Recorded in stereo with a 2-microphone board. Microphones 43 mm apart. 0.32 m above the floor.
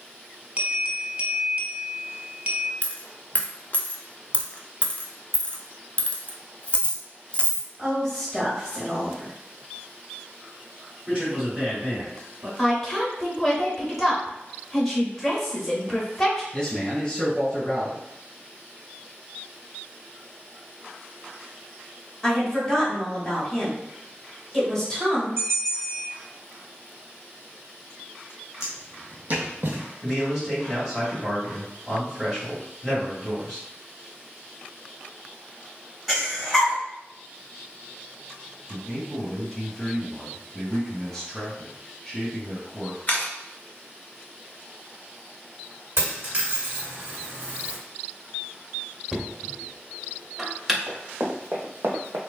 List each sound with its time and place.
0.6 s a bell: 30° right (ahead or behind), 0.7 m
2.8 s a dropped coin: 35° left (ahead or behind), 0.5 m
7.8 s a woman speaking: 10° left (ahead or behind), 1.2 m
11.1 s a man speaking: 35° right (ahead or behind), 1.9 m
12.6 s a woman speaking: 5° left (ahead or behind), 0.9 m
16.5 s a man speaking: 20° left (ahead or behind), 1.4 m
22.2 s a woman speaking: 10° left (ahead or behind), 1.4 m
25.4 s a bell: 65° right (ahead or behind), 0.6 m
28.6 s footsteps: 20° right (ahead or behind), 1.3 m; by 29.8 s 65° right (ahead or behind), 0.7 m
30.0 s a man speaking: 15° right (ahead or behind), 1.8 m
36.1 s breathing: 5° right (ahead or behind), 1.0 m
38.7 s a man speaking: 5° left (ahead or behind), 1.9 m
43.1 s a camera shutter: 40° left (ahead or behind), 1.0 m
46.0 s a dropped coin: 50° right (ahead or behind), 1.6 m
49.1 s knocking: 5° right (ahead or behind), 0.5 m
50.9 s running footsteps: 45° right (ahead or behind), 0.9 m; by 52.2 s 65° right (ahead or behind), 0.6 m